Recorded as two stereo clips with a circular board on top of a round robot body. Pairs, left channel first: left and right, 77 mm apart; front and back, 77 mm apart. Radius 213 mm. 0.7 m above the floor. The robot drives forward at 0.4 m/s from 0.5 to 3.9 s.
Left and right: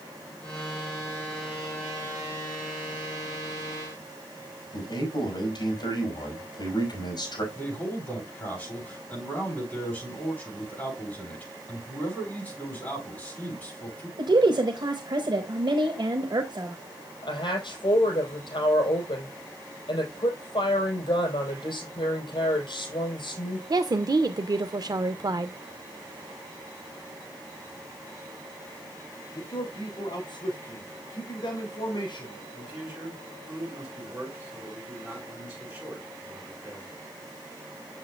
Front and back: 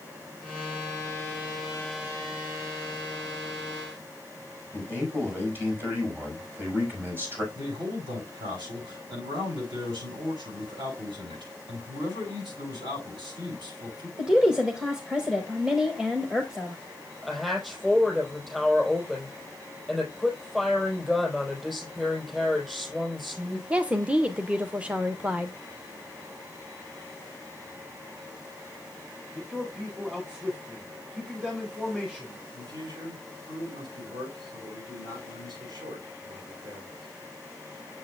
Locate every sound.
4.7 s a man speaking: 115° left, 4.5 m
7.5 s a man speaking: 165° left, 6.5 m
14.2 s a woman speaking: 100° right, 1.3 m
17.2 s a woman speaking: 95° left, 4.5 m
23.7 s a woman speaking: 105° right, 0.7 m
29.4 s a man speaking: 105° left, 3.5 m
32.5 s a man speaking: 160° right, 6 m